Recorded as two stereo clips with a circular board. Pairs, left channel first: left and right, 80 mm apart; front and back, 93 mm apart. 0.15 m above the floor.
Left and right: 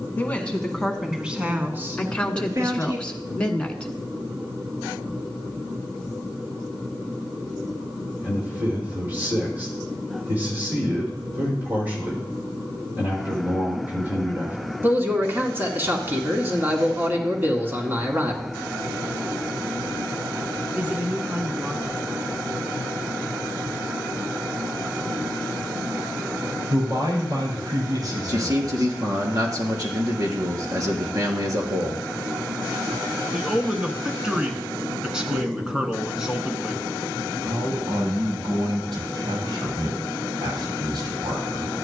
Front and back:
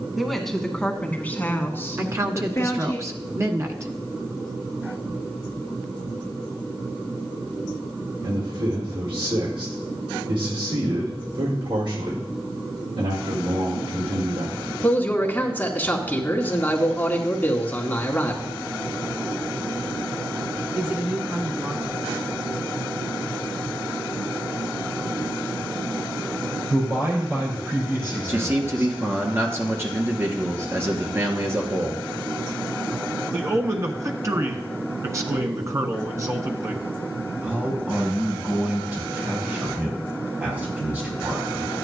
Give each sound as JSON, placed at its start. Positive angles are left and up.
{"t": 0.2, "sound": "a woman speaking", "azimuth_deg": 95, "distance_m": 1.3}
{"t": 2.0, "sound": "a woman speaking", "azimuth_deg": 155, "distance_m": 1.2}
{"t": 8.2, "sound": "a man speaking", "azimuth_deg": -160, "distance_m": 5.0}
{"t": 14.8, "sound": "a man speaking", "azimuth_deg": -55, "distance_m": 1.8}
{"t": 20.8, "sound": "a man speaking", "azimuth_deg": -140, "distance_m": 1.4}
{"t": 26.7, "sound": "a man speaking", "azimuth_deg": -115, "distance_m": 4.5}
{"t": 28.3, "sound": "a man speaking", "azimuth_deg": -120, "distance_m": 2.5}
{"t": 33.3, "sound": "a man speaking", "azimuth_deg": -165, "distance_m": 1.2}
{"t": 37.4, "sound": "a man speaking", "azimuth_deg": -110, "distance_m": 6.0}